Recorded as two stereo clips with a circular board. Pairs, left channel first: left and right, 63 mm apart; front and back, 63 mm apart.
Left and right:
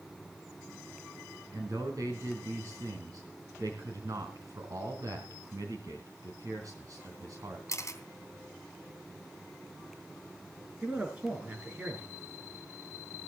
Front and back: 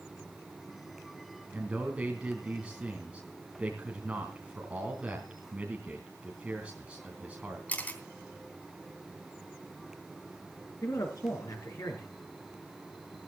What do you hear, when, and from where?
1.5 s a man speaking: 110° right, 3 m
7.7 s a camera shutter: 60° left, 3 m
10.8 s a man speaking: 25° right, 6 m